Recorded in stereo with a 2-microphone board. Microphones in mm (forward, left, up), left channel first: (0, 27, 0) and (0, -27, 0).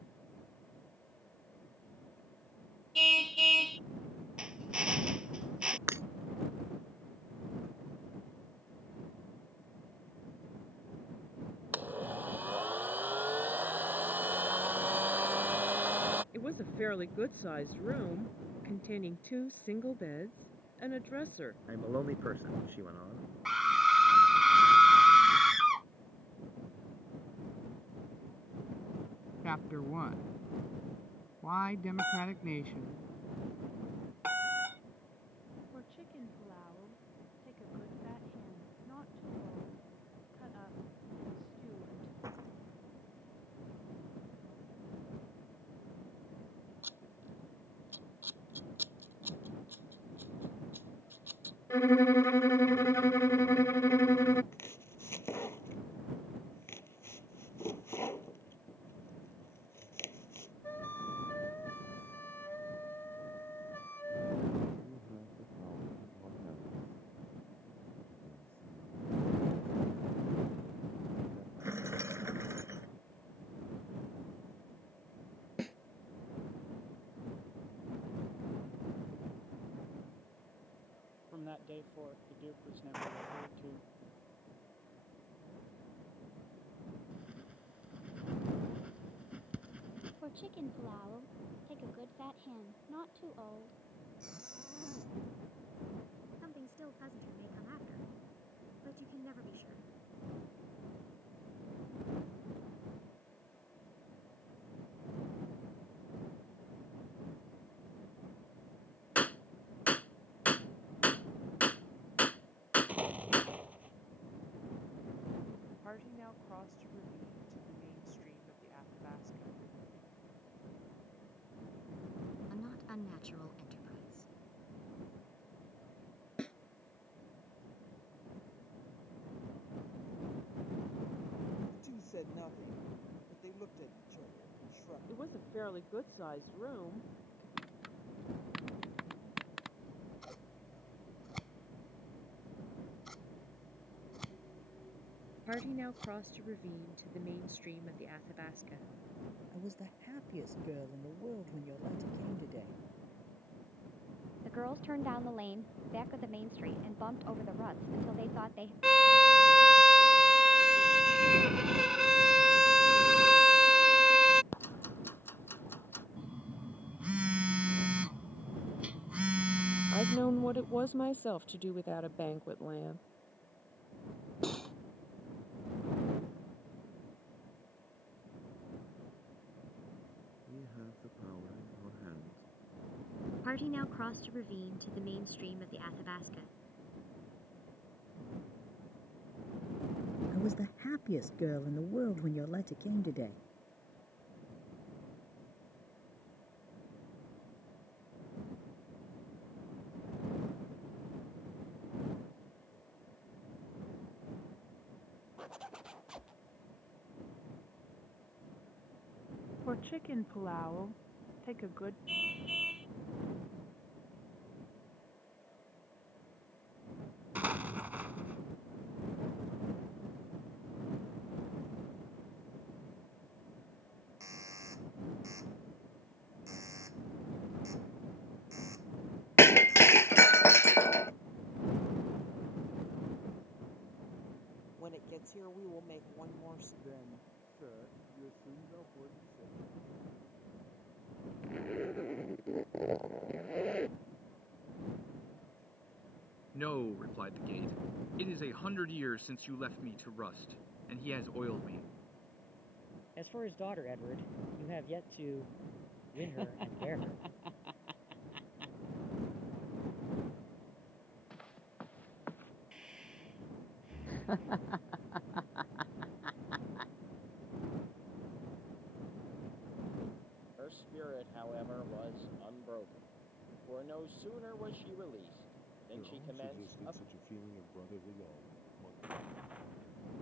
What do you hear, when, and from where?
3.0 s a car horn: centre (ahead or behind)
4.4 s a drill: 15° right (ahead or behind)
5.9 s breaking glass: 55° right (ahead or behind)
11.7 s a blender: 35° right (ahead or behind)
16.3 s a woman speaking: 35° left (ahead or behind)
21.7 s a man speaking: 45° right (ahead or behind)
23.4 s a scream: 5° right (ahead or behind)
29.4 s a man speaking: 25° left (ahead or behind)
32.0 s a doorbell: 40° right (ahead or behind)
35.7 s a woman speaking: centre (ahead or behind)
42.2 s a door slam: 80° right
46.8 s scissors: 40° right (ahead or behind)
51.7 s a violin: 65° left (ahead or behind)
54.5 s chopping: 55° left (ahead or behind)
60.6 s a flute: 40° left (ahead or behind)
64.8 s a man speaking: 45° right (ahead or behind)
71.6 s a rattle: 60° right (ahead or behind)
75.6 s a snare drum: centre (ahead or behind)
81.3 s a man speaking: 30° right (ahead or behind)
82.9 s an explosion: 5° left (ahead or behind)
87.1 s writing: 25° right (ahead or behind)
90.2 s a woman speaking: 25° right (ahead or behind)
94.2 s a zipper: 15° right (ahead or behind)
96.4 s a woman speaking: 50° right (ahead or behind)
109.2 s a gunshot: 30° left (ahead or behind)
112.9 s an explosion: 30° right (ahead or behind)
115.8 s a woman speaking: centre (ahead or behind)
122.5 s a woman speaking: 15° left (ahead or behind)
126.4 s a snare drum: 15° left (ahead or behind)
131.7 s a woman speaking: 75° left (ahead or behind)
135.1 s a woman speaking: 40° left (ahead or behind)
137.6 s tapping: centre (ahead or behind)
139.8 s scissors: 5° left (ahead or behind)
145.5 s a woman speaking: 40° right (ahead or behind)
149.5 s a man speaking: 60° right (ahead or behind)
154.4 s a woman speaking: 30° right (ahead or behind)
158.8 s a violin: 10° right (ahead or behind)
164.5 s ticking: 45° left (ahead or behind)
166.2 s a phone buzzing: 25° right (ahead or behind)
169.9 s a woman speaking: 35° left (ahead or behind)
174.4 s cutlery clinking: 10° left (ahead or behind)
180.5 s a man speaking: 45° right (ahead or behind)
183.4 s a woman speaking: 35° left (ahead or behind)
190.3 s a man speaking: 60° left (ahead or behind)
205.4 s a zipper: 15° right (ahead or behind)
209.7 s a woman speaking: 30° left (ahead or behind)
212.1 s a car horn: 10° right (ahead or behind)
217.3 s an explosion: 35° right (ahead or behind)
224.2 s a doorbell: 75° right (ahead or behind)
229.4 s breaking glass: 55° left (ahead or behind)
234.8 s a woman speaking: 45° left (ahead or behind)
236.8 s a man speaking: 40° right (ahead or behind)
241.4 s a zipper: 20° left (ahead or behind)
246.5 s a man speaking: 30° left (ahead or behind)
253.2 s a man speaking: 35° left (ahead or behind)
256.1 s laughter: 30° right (ahead or behind)
261.3 s footsteps: 10° left (ahead or behind); by 262.5 s 40° left (ahead or behind)
262.7 s breathing: 15° right (ahead or behind)
264.1 s laughter: 30° left (ahead or behind)
270.6 s a man speaking: 30° right (ahead or behind)
275.9 s a man speaking: 45° left (ahead or behind)
279.0 s an explosion: 25° right (ahead or behind)